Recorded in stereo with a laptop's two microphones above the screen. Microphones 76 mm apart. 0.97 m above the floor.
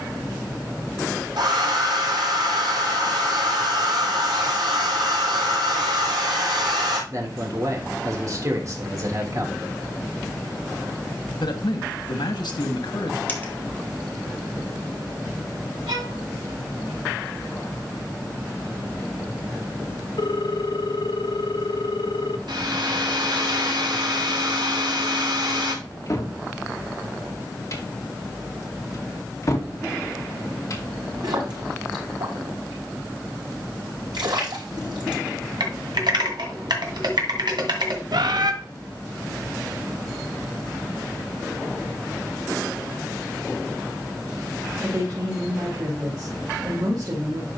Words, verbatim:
Then it went away, as mysteriously as it had come. But at length, the majesty and the courage. And most of them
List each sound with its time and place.
1.4 s a hair dryer: 80° right, 4 m
7.1 s a man speaking: 45° right (ahead or behind), 3 m
11.4 s a man speaking: 70° left (ahead or behind), 1.5 m
13.3 s a dropped coin: 25° left (ahead or behind), 2 m
15.9 s a violin: 75° right (ahead or behind), 5 m
20.2 s a ringtone: 65° left (ahead or behind), 0.7 m
22.5 s a hair dryer: 70° right (ahead or behind), 2 m
25.9 s a cupboard door: 45° left (ahead or behind), 2.0 m
31.2 s a splash: 85° right, 5.5 m
35.6 s typing on a keyboard: 70° right (ahead or behind), 2 m
38.1 s a bird: 60° right (ahead or behind), 1.0 m
44.8 s a woman speaking: 55° right (ahead or behind), 2.5 m